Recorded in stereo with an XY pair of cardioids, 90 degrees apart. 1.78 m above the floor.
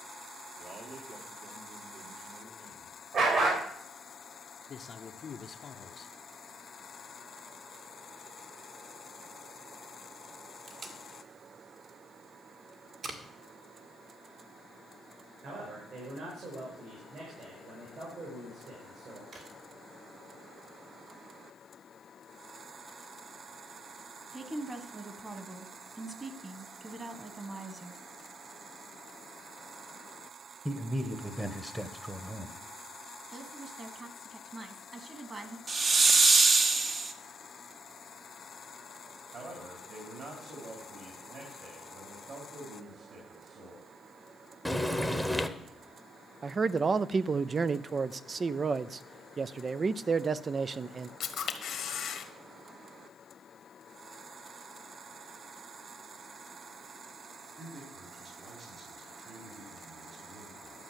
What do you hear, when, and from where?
0.6 s a man speaking: 65° right, 2 m
3.1 s a dog barking: 65° right, 4 m
4.7 s a man speaking: 55° left, 0.9 m
10.7 s tape being pulled: 55° right, 1.9 m
15.4 s a man speaking: 60° right, 5.5 m
19.3 s a drawer: 65° right, 3.5 m
24.3 s a woman speaking: 25° right, 1.6 m
30.6 s a man speaking: 10° right, 1.2 m
33.3 s a woman speaking: 40° right, 2 m
35.7 s a hiss: 45° right, 1.2 m
39.3 s a man speaking: 60° right, 3.5 m
44.6 s frying: straight ahead, 1.1 m
46.4 s a man speaking: 40° right, 0.5 m
51.2 s a camera shutter: 70° left, 1.5 m
57.6 s a man speaking: 60° right, 4 m